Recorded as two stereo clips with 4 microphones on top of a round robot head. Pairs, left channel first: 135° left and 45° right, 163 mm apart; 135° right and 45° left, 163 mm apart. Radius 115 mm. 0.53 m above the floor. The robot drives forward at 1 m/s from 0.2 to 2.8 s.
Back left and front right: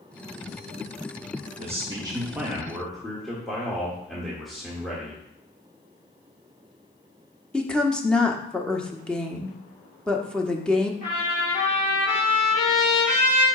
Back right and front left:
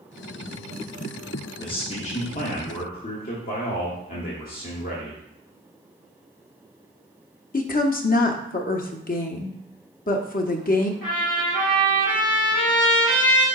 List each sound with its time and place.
1.6 s a man speaking: 80° right, 1.3 m; by 5.2 s 135° right, 1.7 m
7.5 s a woman speaking: 140° right, 1.1 m
11.0 s a trumpet: 175° right, 3 m